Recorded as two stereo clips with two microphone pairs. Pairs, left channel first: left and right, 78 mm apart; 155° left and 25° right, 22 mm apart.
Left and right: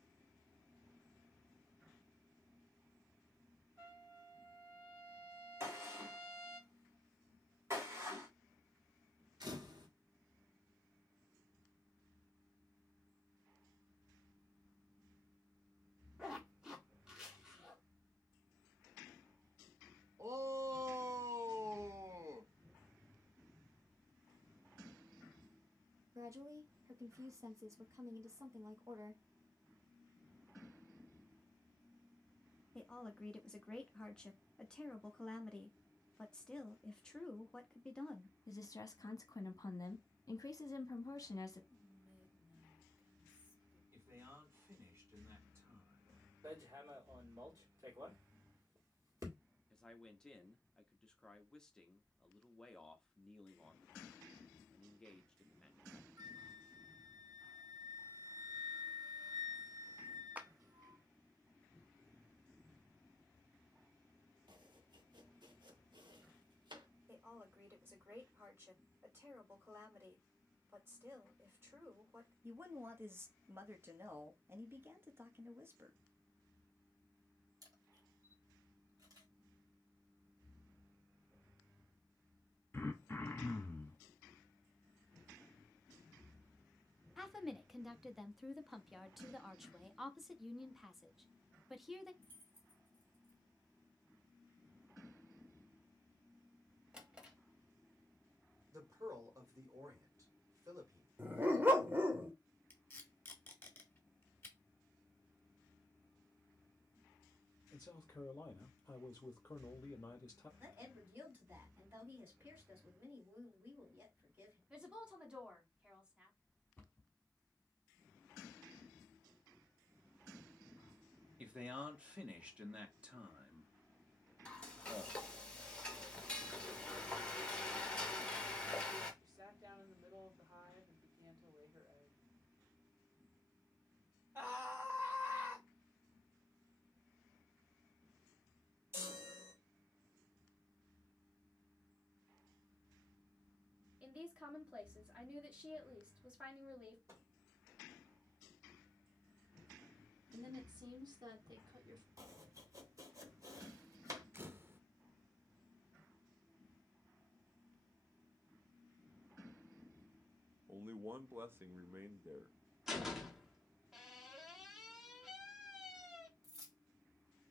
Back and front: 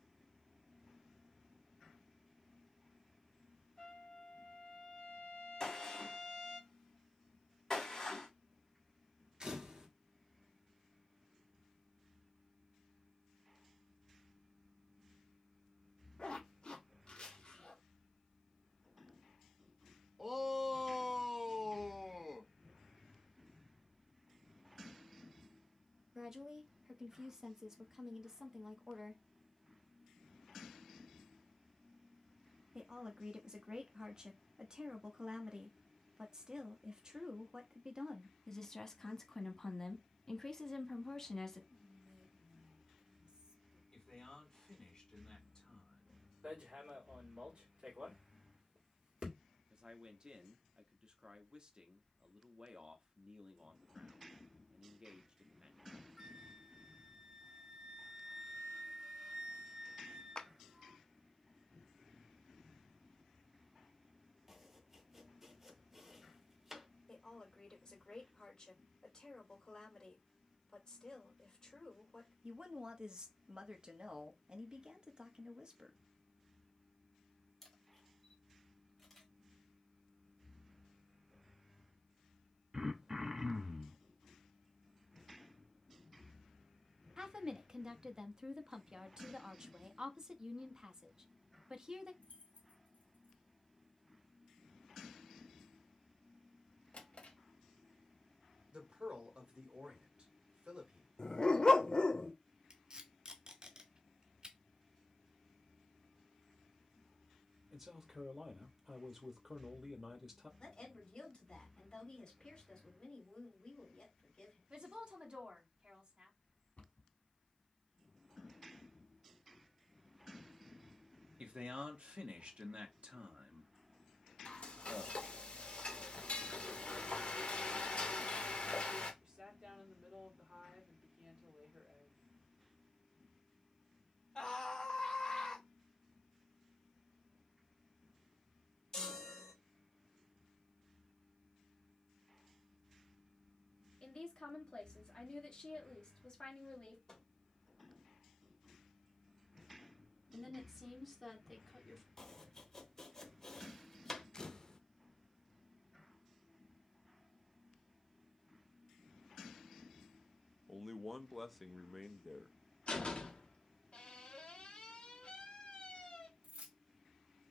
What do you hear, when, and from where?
3.8 s a trumpet: 150° right, 2.5 m
5.6 s a gunshot: 145° right, 2.5 m
9.4 s a camera shutter: 75° right, 1.4 m
16.2 s a zipper: 170° right, 1.9 m
20.2 s a shout: 105° right, 0.7 m
26.1 s a woman speaking: 80° right, 0.9 m
32.8 s a woman speaking: 15° left, 0.6 m
38.5 s a woman speaking: 95° left, 0.9 m
41.7 s whispering: 30° right, 1.2 m
43.9 s a man speaking: 145° right, 2.5 m
46.4 s hammering: 50° right, 2.0 m
49.7 s a man speaking: 10° left, 0.7 m
56.2 s a flute: 85° right, 0.5 m
60.4 s a clap: 155° right, 0.6 m
64.5 s chopping: 100° right, 0.9 m
67.1 s a woman speaking: 145° right, 2.5 m
72.4 s a woman speaking: 50° right, 0.8 m
77.6 s a camera shutter: 120° right, 1.9 m
82.7 s throat clearing: 35° left, 0.9 m
87.2 s a woman speaking: 5° right, 0.6 m
92.2 s keys jangling: 160° left, 2 m
96.9 s a drawer: 165° right, 1.1 m
98.7 s a man speaking: 50° right, 2 m
101.2 s a dog barking: 150° right, 0.8 m
102.7 s tape being pulled: 25° left, 1.4 m
107.7 s a man speaking: 35° left, 0.9 m
110.6 s a woman speaking: 150° right, 2.5 m
114.7 s a woman speaking: 15° right, 1.8 m
116.8 s a cupboard door: 160° left, 1.8 m
121.4 s a man speaking: 20° right, 1.1 m
124.5 s frying: 165° left, 1.2 m
129.2 s a woman speaking: 65° right, 1.7 m
134.3 s a scream: 150° right, 2.5 m
138.9 s a chime: 145° right, 2.5 m
144.0 s a woman speaking: 160° right, 1.9 m
147.1 s a microwave: 140° right, 1.9 m
150.3 s a woman speaking: 110° right, 1.5 m
152.2 s chopping: 135° right, 1.0 m
154.3 s a camera shutter: 145° right, 0.5 m
160.7 s a man speaking: 115° right, 0.6 m
162.9 s a door slam: 175° right, 1.3 m
166.4 s keys jangling: 50° right, 1.4 m